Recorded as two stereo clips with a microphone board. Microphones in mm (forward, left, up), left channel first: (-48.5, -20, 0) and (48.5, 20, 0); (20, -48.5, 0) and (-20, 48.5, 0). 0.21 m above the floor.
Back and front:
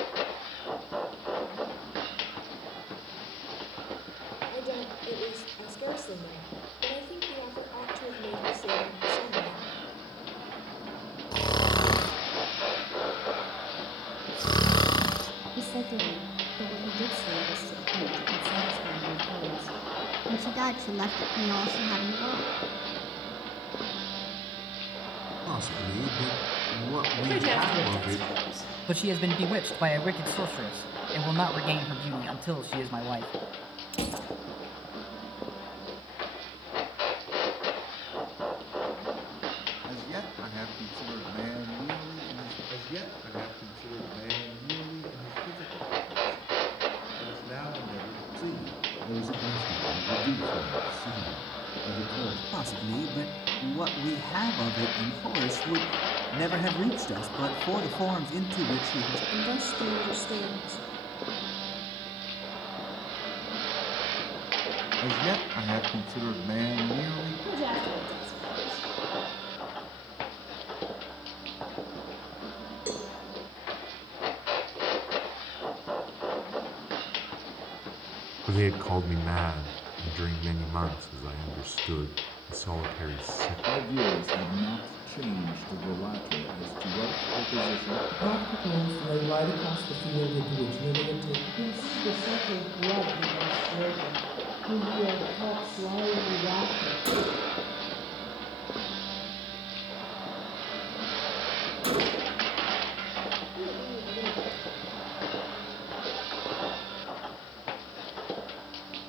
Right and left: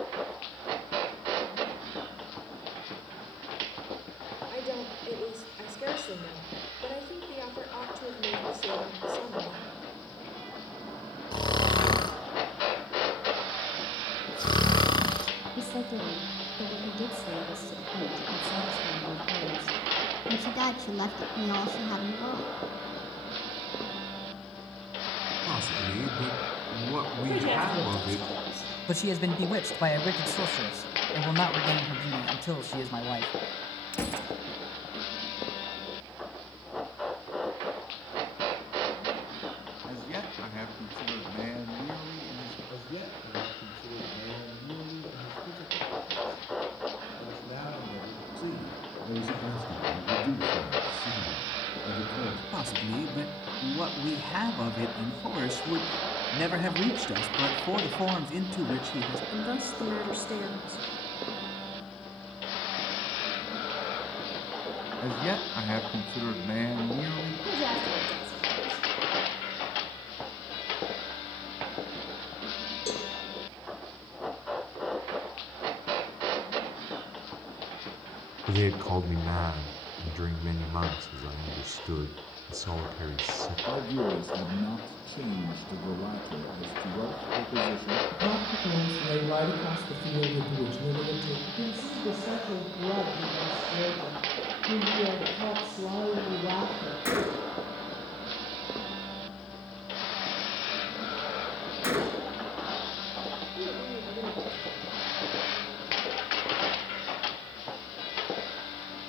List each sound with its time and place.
4.5 s a woman speaking: 130° right, 4 m
11.3 s snoring: 110° right, 0.9 m
15.6 s a woman speaking: 15° left, 5.5 m
20.3 s a woman speaking: 30° right, 2.5 m
25.5 s a man speaking: 40° left, 2.5 m
27.3 s a woman speaking: 65° right, 6 m
28.9 s a man speaking: 40° right, 1.1 m
33.9 s a gunshot: 135° right, 1.1 m
39.9 s a man speaking: 10° left, 1.9 m
42.7 s a man speaking: 65° right, 4.5 m
48.4 s a man speaking: 110° right, 3.5 m
52.5 s a man speaking: 165° right, 1.0 m
59.3 s a woman speaking: 40° left, 2.5 m
65.0 s a man speaking: straight ahead, 1.2 m
67.5 s a woman speaking: 20° left, 8.5 m
72.9 s a cowbell: 50° right, 3 m
78.5 s a man speaking: 80° left, 1.2 m
83.7 s a man speaking: 90° right, 2 m
88.1 s a woman speaking: 90° right, 7.5 m
91.5 s a woman speaking: 5° right, 7 m
97.0 s a gunshot: 45° left, 0.8 m
103.6 s a woman speaking: 35° left, 6 m